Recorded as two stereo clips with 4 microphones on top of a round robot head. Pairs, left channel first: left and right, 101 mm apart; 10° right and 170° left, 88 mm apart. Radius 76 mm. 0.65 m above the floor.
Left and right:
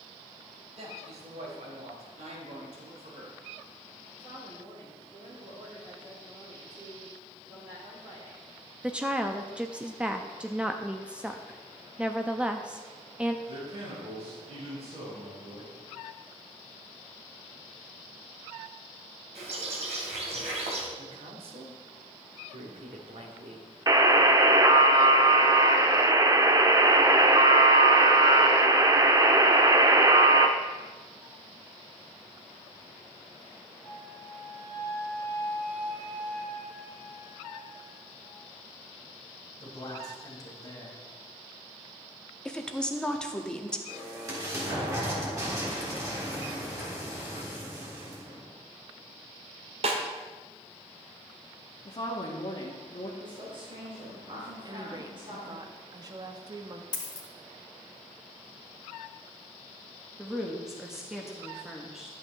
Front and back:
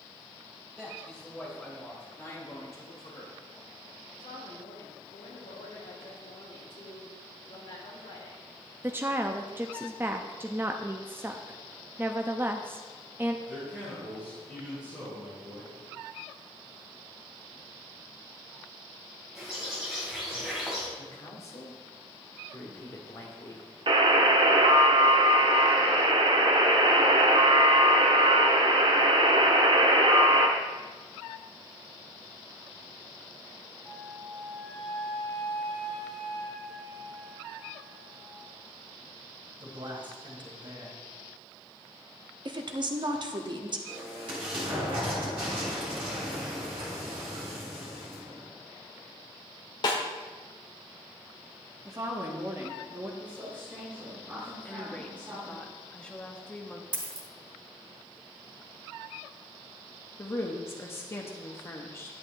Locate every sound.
0.8 s a man speaking: 105° right, 3 m; by 3.3 s 60° right, 2.5 m
4.1 s a woman speaking: 35° right, 2.5 m
8.8 s a woman speaking: 160° right, 0.6 m
13.4 s a man speaking: 105° right, 4.5 m
19.4 s a bird: 105° right, 2 m
21.0 s a man speaking: 70° right, 1.7 m
23.9 s a buzzer: 145° right, 0.8 m
33.8 s a flute: 25° right, 3 m
39.6 s a man speaking: 140° left, 2.5 m
42.5 s a woman speaking: 170° left, 1.2 m
43.9 s an explosion: 145° right, 3.5 m
49.8 s a snare drum: 60° right, 1.1 m
51.9 s a woman speaking: 120° left, 1.3 m
53.2 s a woman speaking: 120° right, 2.5 m
54.6 s a woman speaking: 85° right, 0.8 m
56.9 s a dropped coin: 135° left, 2.5 m
60.2 s a woman speaking: 10° right, 1.0 m